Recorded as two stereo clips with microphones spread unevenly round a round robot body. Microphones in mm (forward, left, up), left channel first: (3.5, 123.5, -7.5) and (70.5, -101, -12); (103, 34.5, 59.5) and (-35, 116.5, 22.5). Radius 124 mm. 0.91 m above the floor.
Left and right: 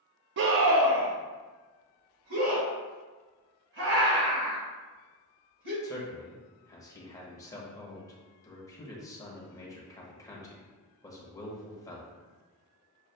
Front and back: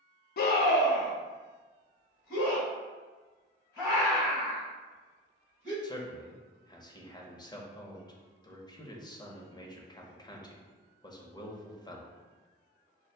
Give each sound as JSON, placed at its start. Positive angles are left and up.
{"t": 0.4, "sound": "a scream", "azimuth_deg": -55, "distance_m": 0.6}
{"t": 5.8, "sound": "a man speaking", "azimuth_deg": 40, "distance_m": 1.0}